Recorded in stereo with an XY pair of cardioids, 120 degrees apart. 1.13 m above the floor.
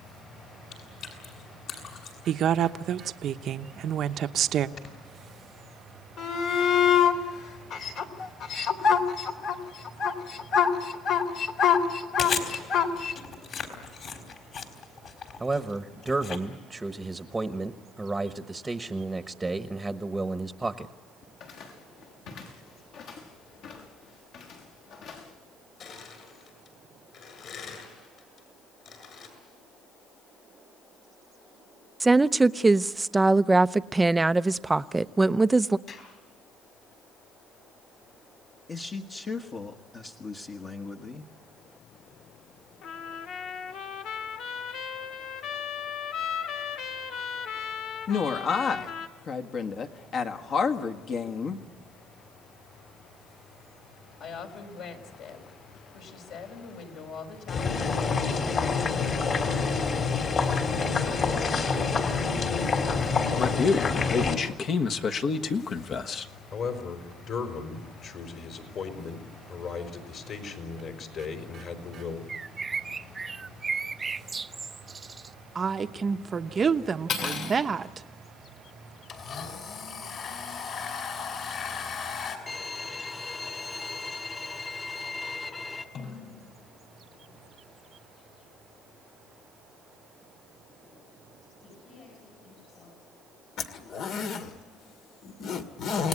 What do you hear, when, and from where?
0.7 s chewing: 65° left, 8 m
2.3 s a woman speaking: 60° right, 1.0 m
4.8 s snoring: 50° left, 5.5 m
6.2 s a shout: 70° left, 4 m
12.2 s chewing: 55° left, 4 m
15.4 s a man speaking: 15° right, 1.2 m
21.2 s footsteps: 70° left, 6.5 m
25.8 s crushing: 55° left, 7.5 m
32.0 s a woman speaking: 15° right, 0.6 m
35.9 s a gunshot: 45° left, 4.5 m
38.7 s a man speaking: 35° left, 1.4 m
42.8 s a trumpet: 70° left, 1.7 m
48.1 s a woman speaking: 45° left, 1.8 m
54.2 s a woman speaking: 65° left, 5 m
57.5 s boiling: 40° left, 3.5 m
63.4 s a man speaking: 45° left, 1.3 m
66.5 s a man speaking: 50° left, 4.5 m
72.3 s a bird: 25° right, 0.6 m
75.5 s a woman speaking: 35° right, 0.9 m
77.1 s cutlery clinking: 55° left, 6.5 m
79.1 s a blender: 50° left, 5.5 m
82.5 s a violin: 20° left, 2 m
86.0 s a snare drum: 50° left, 6.5 m
91.6 s a woman speaking: 55° left, 10 m
93.6 s a zipper: 65° left, 2 m